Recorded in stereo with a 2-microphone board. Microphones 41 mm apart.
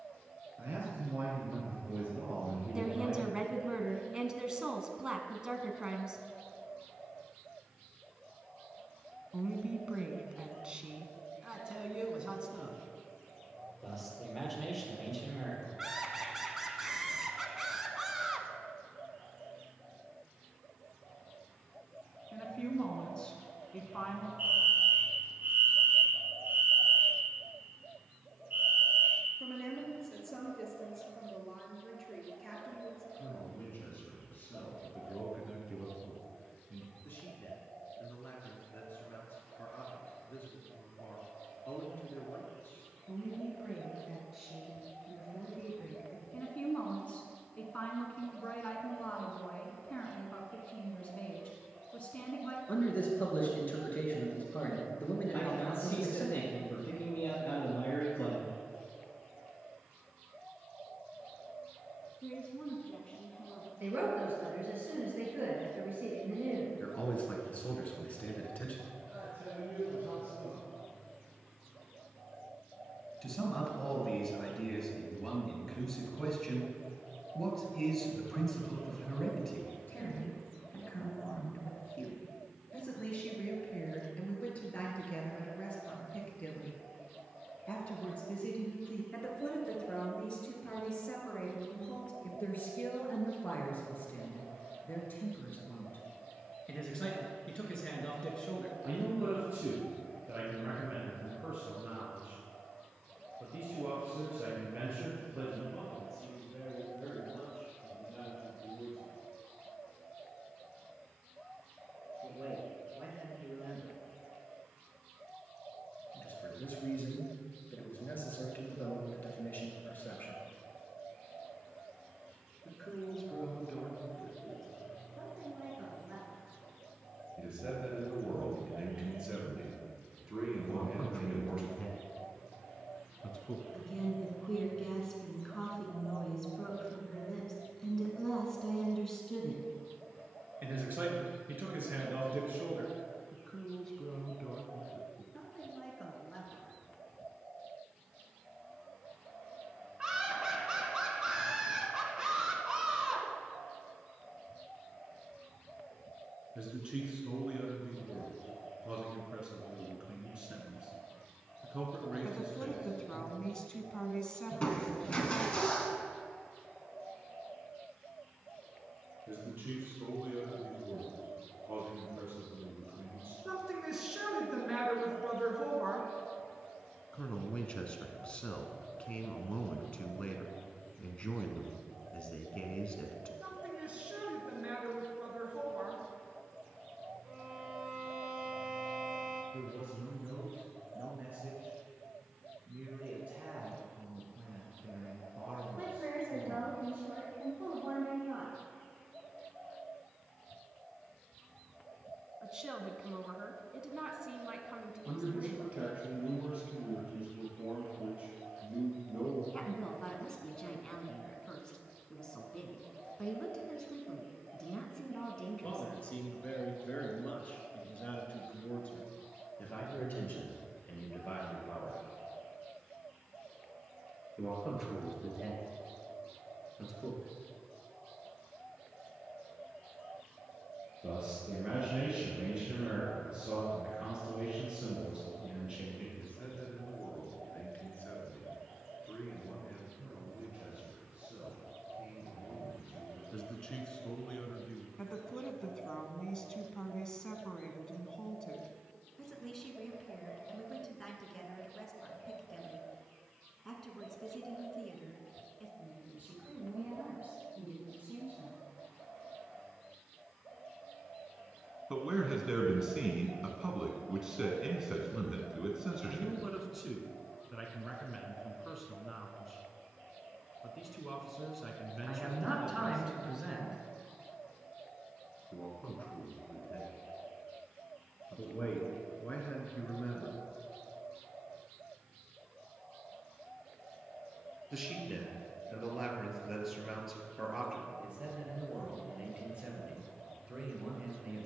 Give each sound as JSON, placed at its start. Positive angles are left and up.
{"t": 0.6, "sound": "a man speaking", "side_deg": -65, "distance_m": 3.0}
{"t": 2.8, "sound": "a woman speaking", "side_deg": -20, "distance_m": 1.1}
{"t": 9.3, "sound": "a woman speaking", "side_deg": -25, "distance_m": 1.1}
{"t": 11.4, "sound": "a man speaking", "side_deg": -25, "distance_m": 1.5}
{"t": 13.8, "sound": "a man speaking", "side_deg": 0, "distance_m": 3.0}
{"t": 15.8, "sound": "laughter", "side_deg": -10, "distance_m": 1.2}
{"t": 22.3, "sound": "a woman speaking", "side_deg": 25, "distance_m": 1.6}
{"t": 24.4, "sound": "a fire alarm", "side_deg": -45, "distance_m": 3.0}
{"t": 29.4, "sound": "a woman speaking", "side_deg": 10, "distance_m": 2.5}
{"t": 33.1, "sound": "a man speaking", "side_deg": 45, "distance_m": 3.5}
{"t": 34.8, "sound": "a man speaking", "side_deg": -10, "distance_m": 2.0}
{"t": 37.0, "sound": "a man speaking", "side_deg": 55, "distance_m": 1.9}
{"t": 43.1, "sound": "a woman speaking", "side_deg": -10, "distance_m": 3.0}
{"t": 46.3, "sound": "a woman speaking", "side_deg": 35, "distance_m": 1.4}
{"t": 52.7, "sound": "a man speaking", "side_deg": 40, "distance_m": 3.0}
{"t": 55.3, "sound": "a man speaking", "side_deg": 55, "distance_m": 2.5}
{"t": 62.2, "sound": "a woman speaking", "side_deg": 30, "distance_m": 1.5}
{"t": 63.8, "sound": "a woman speaking", "side_deg": -55, "distance_m": 3.5}
{"t": 66.8, "sound": "a man speaking", "side_deg": 40, "distance_m": 2.0}
{"t": 69.1, "sound": "a man speaking", "side_deg": -65, "distance_m": 4.0}
{"t": 73.2, "sound": "a man speaking", "side_deg": 10, "distance_m": 3.0}
{"t": 79.9, "sound": "a woman speaking", "side_deg": 50, "distance_m": 2.5}
{"t": 82.7, "sound": "a woman speaking", "side_deg": 30, "distance_m": 3.0}
{"t": 89.1, "sound": "a woman speaking", "side_deg": 25, "distance_m": 2.5}
{"t": 92.2, "sound": "a woman speaking", "side_deg": 45, "distance_m": 2.5}
{"t": 96.7, "sound": "a man speaking", "side_deg": 25, "distance_m": 1.8}
{"t": 98.8, "sound": "a man speaking", "side_deg": -55, "distance_m": 2.5}
{"t": 105.7, "sound": "a man speaking", "side_deg": 5, "distance_m": 3.5}
{"t": 112.2, "sound": "a man speaking", "side_deg": -50, "distance_m": 3.5}
{"t": 116.1, "sound": "a man speaking", "side_deg": 45, "distance_m": 3.0}
{"t": 122.7, "sound": "a woman speaking", "side_deg": 10, "distance_m": 2.5}
{"t": 125.2, "sound": "a woman speaking", "side_deg": -45, "distance_m": 1.8}
{"t": 127.4, "sound": "a man speaking", "side_deg": -25, "distance_m": 3.0}
{"t": 130.7, "sound": "a man speaking", "side_deg": 20, "distance_m": 1.2}
{"t": 133.7, "sound": "a woman speaking", "side_deg": 10, "distance_m": 1.7}
{"t": 140.6, "sound": "a man speaking", "side_deg": -55, "distance_m": 3.0}
{"t": 143.3, "sound": "a woman speaking", "side_deg": 10, "distance_m": 1.1}
{"t": 145.3, "sound": "a woman speaking", "side_deg": 15, "distance_m": 1.5}
{"t": 150.0, "sound": "laughter", "side_deg": -15, "distance_m": 2.0}
{"t": 156.6, "sound": "a man speaking", "side_deg": -25, "distance_m": 1.9}
{"t": 162.2, "sound": "a woman speaking", "side_deg": 20, "distance_m": 1.0}
{"t": 164.5, "sound": "crushing", "side_deg": 25, "distance_m": 1.8}
{"t": 169.3, "sound": "a man speaking", "side_deg": -65, "distance_m": 3.5}
{"t": 173.4, "sound": "a woman speaking", "side_deg": -10, "distance_m": 1.6}
{"t": 177.1, "sound": "a man speaking", "side_deg": 25, "distance_m": 1.2}
{"t": 183.4, "sound": "a woman speaking", "side_deg": -35, "distance_m": 2.5}
{"t": 187.2, "sound": "a violin", "side_deg": -20, "distance_m": 2.5}
{"t": 189.5, "sound": "a man speaking", "side_deg": -40, "distance_m": 1.7}
{"t": 195.8, "sound": "a woman speaking", "side_deg": -45, "distance_m": 4.0}
{"t": 202.4, "sound": "a woman speaking", "side_deg": -20, "distance_m": 1.0}
{"t": 205.1, "sound": "a man speaking", "side_deg": -40, "distance_m": 3.5}
{"t": 209.5, "sound": "a woman speaking", "side_deg": 15, "distance_m": 1.3}
{"t": 215.6, "sound": "a man speaking", "side_deg": 35, "distance_m": 1.8}
{"t": 219.6, "sound": "a man speaking", "side_deg": 40, "distance_m": 3.0}
{"t": 224.4, "sound": "a man speaking", "side_deg": -10, "distance_m": 3.5}
{"t": 231.0, "sound": "a man speaking", "side_deg": -30, "distance_m": 2.5}
{"t": 236.1, "sound": "a man speaking", "side_deg": 45, "distance_m": 2.5}
{"t": 239.9, "sound": "a man speaking", "side_deg": -40, "distance_m": 3.0}
{"t": 243.3, "sound": "a man speaking", "side_deg": 20, "distance_m": 1.4}
{"t": 245.0, "sound": "a woman speaking", "side_deg": 15, "distance_m": 1.0}
{"t": 249.2, "sound": "a woman speaking", "side_deg": 10, "distance_m": 1.5}
{"t": 255.8, "sound": "a woman speaking", "side_deg": -50, "distance_m": 3.5}
{"t": 261.9, "sound": "a man speaking", "side_deg": -15, "distance_m": 1.1}
{"t": 266.1, "sound": "a man speaking", "side_deg": -5, "distance_m": 1.4}
{"t": 272.1, "sound": "a man speaking", "side_deg": -15, "distance_m": 1.9}
{"t": 275.5, "sound": "a man speaking", "side_deg": 40, "distance_m": 2.0}
{"t": 278.4, "sound": "a man speaking", "side_deg": 40, "distance_m": 1.8}
{"t": 284.7, "sound": "a man speaking", "side_deg": -10, "distance_m": 2.5}
{"t": 288.0, "sound": "a man speaking", "side_deg": -35, "distance_m": 3.0}